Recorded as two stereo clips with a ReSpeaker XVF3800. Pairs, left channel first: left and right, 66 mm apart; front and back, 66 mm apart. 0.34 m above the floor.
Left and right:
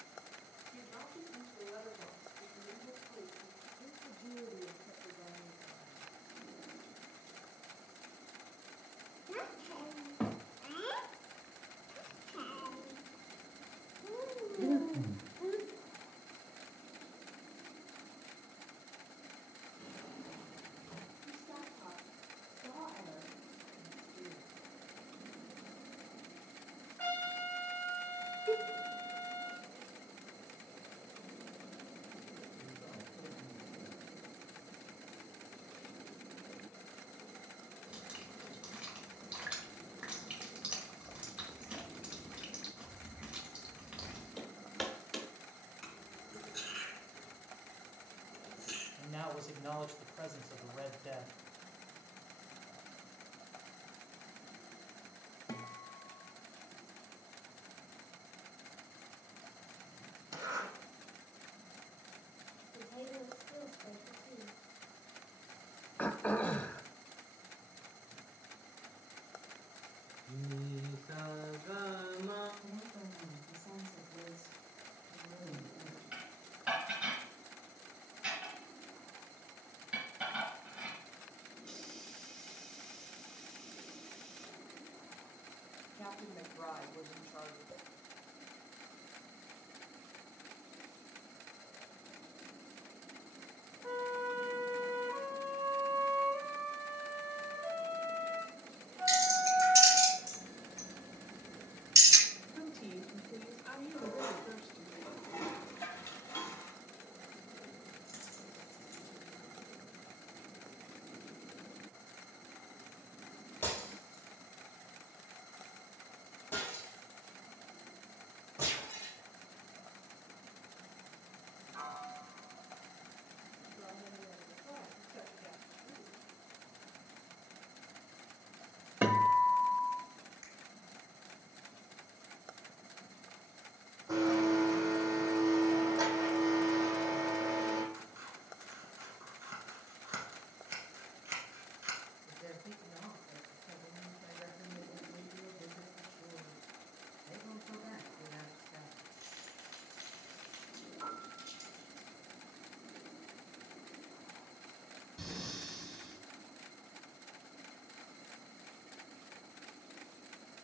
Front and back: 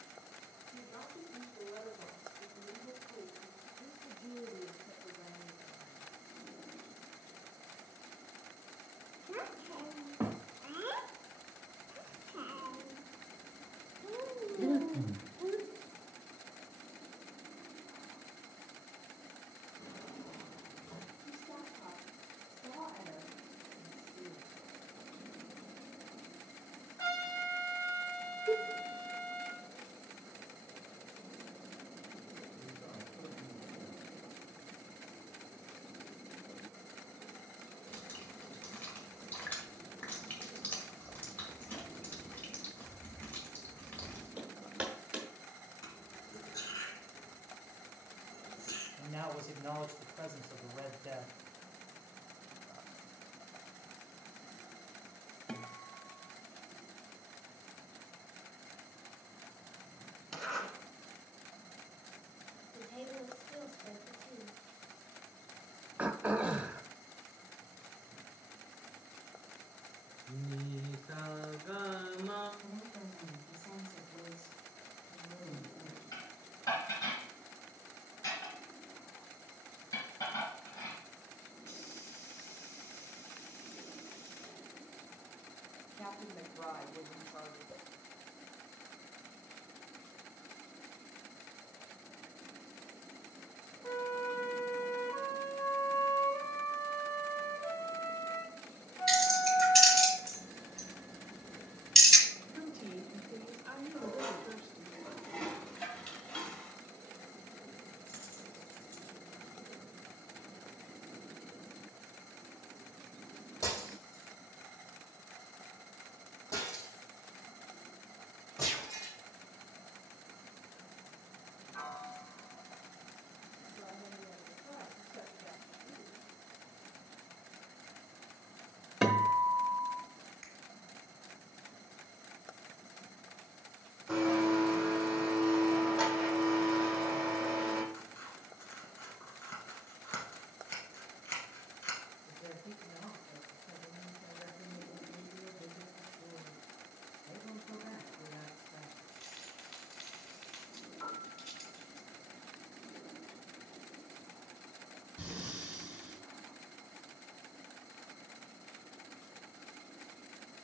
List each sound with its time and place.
0.7 s a woman speaking: 5° left, 3 m
3.8 s a woman speaking: 30° left, 3 m
9.3 s a child speaking: 160° left, 0.5 m
14.6 s breathing: 110° right, 0.7 m
19.8 s a drawer: 30° left, 1.5 m
21.2 s a woman speaking: 40° right, 3 m
27.0 s a trumpet: 35° left, 3.5 m
28.5 s a cowbell: 35° right, 0.9 m
32.5 s a man speaking: 65° left, 1.3 m
37.9 s dripping: 35° right, 1.7 m
44.4 s hammering: 175° left, 1.0 m
45.8 s cutlery clinking: straight ahead, 1.9 m
49.0 s a man speaking: 155° right, 1.1 m
55.5 s a guitar: 80° left, 0.5 m
60.3 s a zipper: 85° right, 1.6 m
62.7 s a woman speaking: 80° left, 1.4 m
66.0 s throat clearing: 130° left, 0.6 m
70.3 s singing: 110° right, 1.2 m
72.6 s a woman speaking: 65° right, 2 m
76.1 s dishes clattering: 15° right, 3.5 m
81.6 s a hiss: 15° left, 1.3 m
85.9 s a woman speaking: 50° left, 1.2 m
87.7 s a clink: 105° left, 2.5 m
93.8 s a flute: 30° right, 3.5 m
99.1 s keys jangling: 85° right, 1.7 m
102.5 s a woman speaking: 155° left, 0.8 m
103.9 s dishes clattering: 70° left, 1.1 m
108.0 s a dropped coin: 55° left, 3 m
113.6 s breaking glass: 30° left, 4 m
118.6 s a gunshot: 75° right, 1.6 m
121.7 s a piano: 50° right, 1.0 m
123.8 s a woman speaking: 10° right, 3.5 m
129.0 s a guitar: 100° right, 0.9 m
130.4 s a finger snap: 90° right, 2.0 m
134.1 s a blender: 100° right, 2 m
137.9 s scissors: 45° right, 1.9 m
142.2 s a woman speaking: 5° right, 3 m
149.1 s keys jangling: 85° right, 2 m
151.0 s a piano: 50° right, 1.8 m
155.2 s breathing: 165° left, 1.5 m